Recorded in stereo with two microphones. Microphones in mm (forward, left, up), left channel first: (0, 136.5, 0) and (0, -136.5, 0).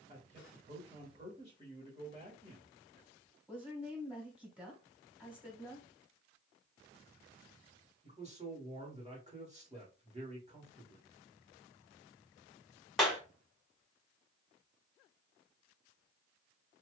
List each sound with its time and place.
0.1 s a man speaking: 20° right (ahead or behind), 1.3 m
3.5 s a woman speaking: 5° right (ahead or behind), 1.3 m
8.0 s a man speaking: 25° right (ahead or behind), 1.5 m
13.0 s a clap: centre (ahead or behind), 0.9 m